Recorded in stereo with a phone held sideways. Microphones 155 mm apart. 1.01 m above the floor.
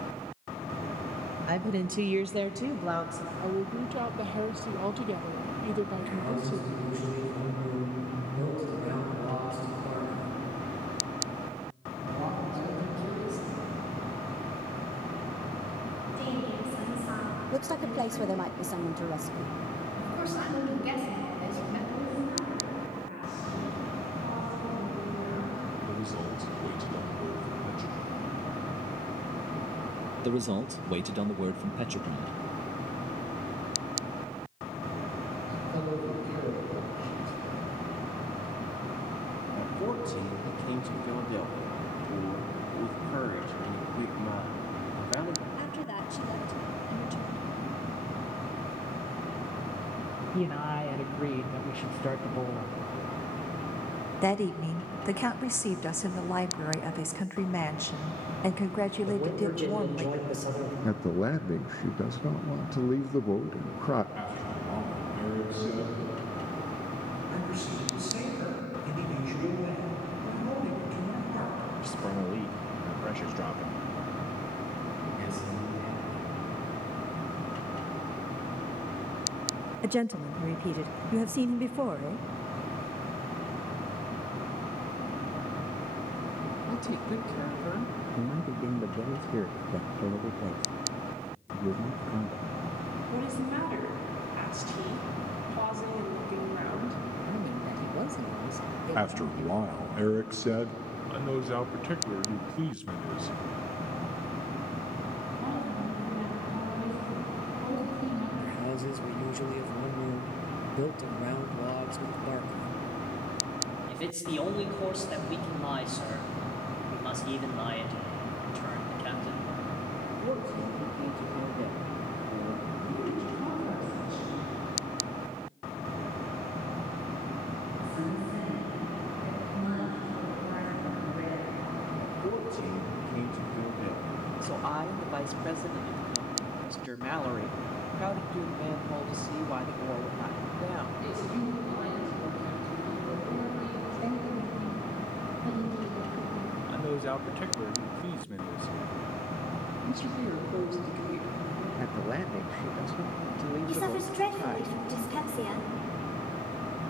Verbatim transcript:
I put in two years there too, Blount. I will root out the heresy altogether, either by convincing. Looks like a place where there might be someone to rescue. Of course, I'm a little guessing on this. The result waited on the word from Petrograd. The result waited on the word from Petrograd. At fourteen, he came to Philadelphia, poor, with courage and a quick mind. After that, she left him and returned. He and I had agreed that we should start the bowl. That evening, the Count received us in the library of his country mansion and congratulated him warmly. At the landing, she does not want to leave the boat and cry. After a moment, Mary said, I proceeded to save her in the usual way, by holding her to my heart. She sprung a leak. The pressure's dropping. A gentleman, he repeated. You have seen him before, eh? I'll take good care of her. You might have been the very spirit of that horrible place. You have not conduct. What is the matter? Asked he, pausing and looking around. Learning that he was amused. After a while, Eric said, I knows how particular you pleasement is. Were usually of one room, built of round logs with bark on. If it's the only course that we can lie, sir, we must even lie it, returned the captain. Fourteen came to Philadelphia. Where did you come from? Fourteen came to Philadelphia. So I, the vice president of the company, Mister Mallory, crowded through the manhole to see why the oar would not come down. It's you, I knows how particular your pleasement is. Mister Beer closed the gate. At the landing, she does not want to leave the boat. He suffers dreadfully from dyspepsia.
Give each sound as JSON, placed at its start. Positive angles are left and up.
{"t": 1.5, "sound": "a woman speaking", "side_deg": -70, "distance_m": 0.8}
{"t": 3.4, "sound": "a woman speaking", "side_deg": -35, "distance_m": 0.6}
{"t": 6.0, "sound": "a man speaking", "side_deg": -70, "distance_m": 6.5}
{"t": 12.0, "sound": "a man speaking", "side_deg": -55, "distance_m": 8.0}
{"t": 16.2, "sound": "a woman speaking", "side_deg": -15, "distance_m": 9.0}
{"t": 17.5, "sound": "a woman speaking", "side_deg": -25, "distance_m": 0.8}
{"t": 20.0, "sound": "a woman speaking", "side_deg": -75, "distance_m": 7.0}
{"t": 21.9, "sound": "a woman speaking", "side_deg": -70, "distance_m": 8.5}
{"t": 25.9, "sound": "a man speaking", "side_deg": -30, "distance_m": 4.0}
{"t": 30.2, "sound": "a man speaking", "side_deg": -50, "distance_m": 0.6}
{"t": 35.5, "sound": "a man speaking", "side_deg": -85, "distance_m": 6.5}
{"t": 39.6, "sound": "a man speaking", "side_deg": 30, "distance_m": 2.5}
{"t": 45.6, "sound": "a woman speaking", "side_deg": 50, "distance_m": 2.0}
{"t": 50.3, "sound": "a man speaking", "side_deg": 10, "distance_m": 0.9}
{"t": 54.2, "sound": "a woman speaking", "side_deg": 15, "distance_m": 0.9}
{"t": 59.1, "sound": "a man speaking", "side_deg": -65, "distance_m": 3.0}
{"t": 60.8, "sound": "a man speaking", "side_deg": 20, "distance_m": 0.5}
{"t": 64.1, "sound": "a man speaking", "side_deg": -10, "distance_m": 8.0}
{"t": 67.3, "sound": "a man speaking", "side_deg": -80, "distance_m": 10.0}
{"t": 71.8, "sound": "a man speaking", "side_deg": 5, "distance_m": 1.0}
{"t": 75.2, "sound": "a man speaking", "side_deg": -90, "distance_m": 7.0}
{"t": 79.8, "sound": "a woman speaking", "side_deg": -15, "distance_m": 0.6}
{"t": 86.7, "sound": "a woman speaking", "side_deg": 25, "distance_m": 1.7}
{"t": 88.2, "sound": "a man speaking", "side_deg": -15, "distance_m": 0.5}
{"t": 93.1, "sound": "a woman speaking", "side_deg": -70, "distance_m": 2.5}
{"t": 97.3, "sound": "a man speaking", "side_deg": -75, "distance_m": 0.9}
{"t": 99.0, "sound": "a man speaking", "side_deg": -15, "distance_m": 0.9}
{"t": 101.1, "sound": "a man speaking", "side_deg": -5, "distance_m": 0.8}
{"t": 105.4, "sound": "a woman speaking", "side_deg": -35, "distance_m": 7.5}
{"t": 108.4, "sound": "a man speaking", "side_deg": 60, "distance_m": 0.8}
{"t": 113.9, "sound": "a man speaking", "side_deg": 5, "distance_m": 2.5}
{"t": 120.0, "sound": "a man speaking", "side_deg": -75, "distance_m": 1.8}
{"t": 122.8, "sound": "a woman speaking", "side_deg": -35, "distance_m": 6.5}
{"t": 127.8, "sound": "a woman speaking", "side_deg": -85, "distance_m": 8.5}
{"t": 132.0, "sound": "a man speaking", "side_deg": 75, "distance_m": 2.5}
{"t": 134.4, "sound": "a woman speaking", "side_deg": -10, "distance_m": 1.3}
{"t": 141.0, "sound": "a woman speaking", "side_deg": -70, "distance_m": 9.5}
{"t": 143.8, "sound": "a woman speaking", "side_deg": -45, "distance_m": 3.0}
{"t": 146.7, "sound": "a man speaking", "side_deg": 10, "distance_m": 1.0}
{"t": 149.9, "sound": "a woman speaking", "side_deg": -65, "distance_m": 2.0}
{"t": 151.8, "sound": "a man speaking", "side_deg": -5, "distance_m": 0.7}
{"t": 153.7, "sound": "a woman speaking", "side_deg": 10, "distance_m": 3.5}